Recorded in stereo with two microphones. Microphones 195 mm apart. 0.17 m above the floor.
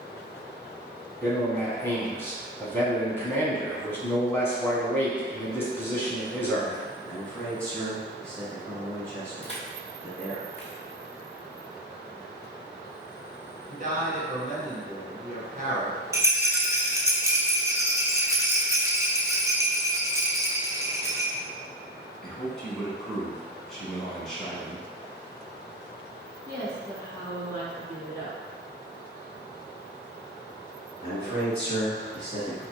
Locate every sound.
1.2 s a man speaking: 10° left (ahead or behind), 1.1 m
7.1 s a man speaking: 10° left (ahead or behind), 1.6 m
9.4 s crushing: 30° left (ahead or behind), 1.0 m
13.7 s a man speaking: 45° right (ahead or behind), 1.4 m
16.1 s a rattle: 15° right (ahead or behind), 0.8 m
22.2 s a man speaking: 5° left (ahead or behind), 1.2 m
26.4 s a woman speaking: 20° left (ahead or behind), 1.7 m
31.0 s a man speaking: 20° right (ahead or behind), 1.9 m